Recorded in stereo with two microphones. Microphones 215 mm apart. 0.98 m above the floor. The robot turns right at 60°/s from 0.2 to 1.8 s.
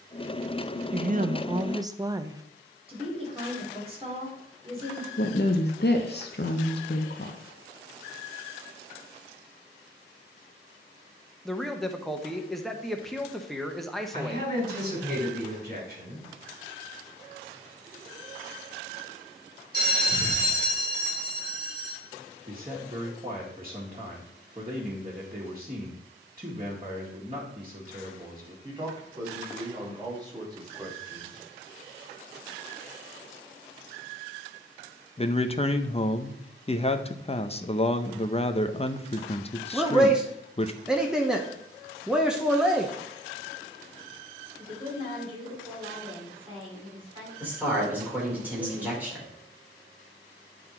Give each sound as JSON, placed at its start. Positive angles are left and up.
{"t": 0.9, "sound": "a woman speaking", "azimuth_deg": -80, "distance_m": 0.5}
{"t": 2.9, "sound": "a woman speaking", "side_deg": -25, "distance_m": 2.5}
{"t": 5.2, "sound": "a woman speaking", "side_deg": 50, "distance_m": 0.6}
{"t": 11.4, "sound": "a man speaking", "side_deg": 0, "distance_m": 0.9}
{"t": 14.1, "sound": "a man speaking", "side_deg": -45, "distance_m": 5.0}
{"t": 19.7, "sound": "a bell", "side_deg": 50, "distance_m": 1.7}
{"t": 22.5, "sound": "a man speaking", "side_deg": -25, "distance_m": 1.7}
{"t": 28.6, "sound": "a man speaking", "side_deg": -20, "distance_m": 2.5}
{"t": 35.2, "sound": "a man speaking", "side_deg": 30, "distance_m": 0.6}
{"t": 39.7, "sound": "a man speaking", "side_deg": -5, "distance_m": 0.7}
{"t": 44.6, "sound": "a woman speaking", "side_deg": -25, "distance_m": 3.5}
{"t": 47.4, "sound": "a man speaking", "side_deg": -5, "distance_m": 4.0}